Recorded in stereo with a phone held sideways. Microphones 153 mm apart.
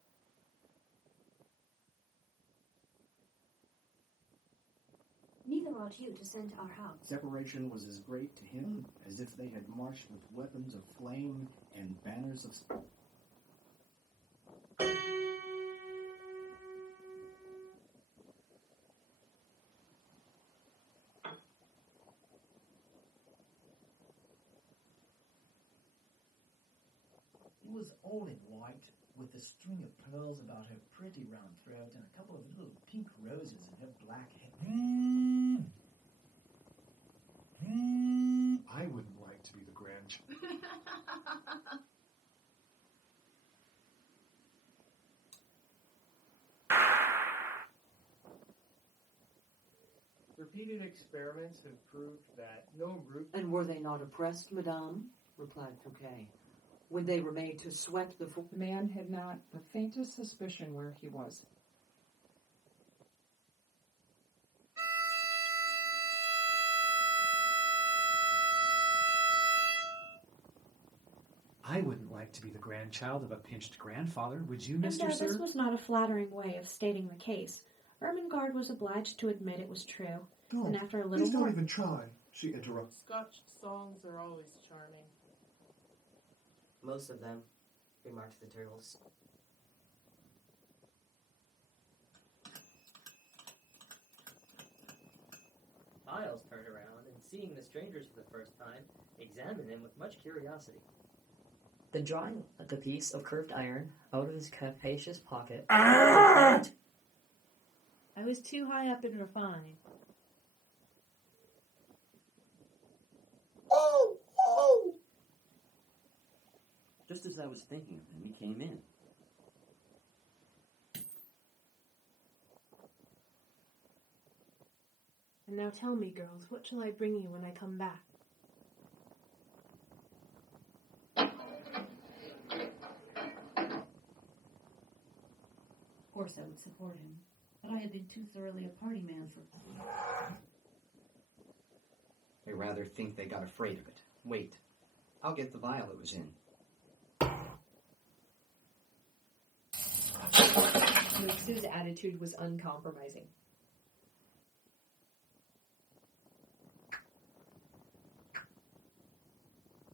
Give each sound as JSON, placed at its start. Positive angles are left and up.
{"t": 5.5, "sound": "a woman speaking", "side_deg": 45, "distance_m": 1.5}
{"t": 7.0, "sound": "a man speaking", "side_deg": 35, "distance_m": 1.5}
{"t": 12.7, "sound": "knocking", "side_deg": 50, "distance_m": 1.0}
{"t": 14.8, "sound": "a piano", "side_deg": -15, "distance_m": 1.5}
{"t": 21.2, "sound": "a piano", "side_deg": -45, "distance_m": 0.8}
{"t": 27.6, "sound": "a man speaking", "side_deg": 60, "distance_m": 1.4}
{"t": 34.6, "sound": "a phone buzzing", "side_deg": -10, "distance_m": 0.9}
{"t": 38.7, "sound": "a man speaking", "side_deg": 30, "distance_m": 1.0}
{"t": 40.3, "sound": "laughter", "side_deg": 10, "distance_m": 1.2}
{"t": 45.3, "sound": "chewing", "side_deg": 45, "distance_m": 0.9}
{"t": 46.7, "sound": "a gunshot", "side_deg": -15, "distance_m": 0.5}
{"t": 50.4, "sound": "a man speaking", "side_deg": 25, "distance_m": 1.1}
{"t": 53.3, "sound": "a woman speaking", "side_deg": 25, "distance_m": 1.8}
{"t": 58.5, "sound": "a woman speaking", "side_deg": 30, "distance_m": 1.1}
{"t": 64.8, "sound": "a violin", "side_deg": -20, "distance_m": 2.0}
{"t": 71.6, "sound": "a man speaking", "side_deg": 0, "distance_m": 0.7}
{"t": 74.8, "sound": "a woman speaking", "side_deg": 40, "distance_m": 0.8}
{"t": 80.5, "sound": "a man speaking", "side_deg": 60, "distance_m": 1.0}
{"t": 82.9, "sound": "a woman speaking", "side_deg": 35, "distance_m": 0.8}
{"t": 86.8, "sound": "a man speaking", "side_deg": -5, "distance_m": 1.8}
{"t": 92.1, "sound": "a bell", "side_deg": 35, "distance_m": 2.0}
{"t": 96.1, "sound": "a man speaking", "side_deg": -5, "distance_m": 1.1}
{"t": 101.9, "sound": "a man speaking", "side_deg": -20, "distance_m": 1.0}
{"t": 105.7, "sound": "a shout", "side_deg": 15, "distance_m": 0.6}
{"t": 108.2, "sound": "a woman speaking", "side_deg": 50, "distance_m": 0.6}
{"t": 113.7, "sound": "a bird", "side_deg": 5, "distance_m": 0.8}
{"t": 117.1, "sound": "a man speaking", "side_deg": -15, "distance_m": 0.8}
{"t": 120.9, "sound": "a dropped coin", "side_deg": -5, "distance_m": 1.9}
{"t": 125.5, "sound": "a woman speaking", "side_deg": 50, "distance_m": 0.8}
{"t": 131.2, "sound": "a door slam", "side_deg": 35, "distance_m": 2.0}
{"t": 136.1, "sound": "a woman speaking", "side_deg": 60, "distance_m": 1.6}
{"t": 139.5, "sound": "a cat meowing", "side_deg": 40, "distance_m": 1.6}
{"t": 142.5, "sound": "a man speaking", "side_deg": -40, "distance_m": 0.8}
{"t": 147.2, "sound": "a thud", "side_deg": 15, "distance_m": 1.6}
{"t": 149.7, "sound": "an explosion", "side_deg": -30, "distance_m": 1.2}
{"t": 151.2, "sound": "a woman speaking", "side_deg": -55, "distance_m": 0.8}
{"t": 156.9, "sound": "a whoosh", "side_deg": 70, "distance_m": 0.5}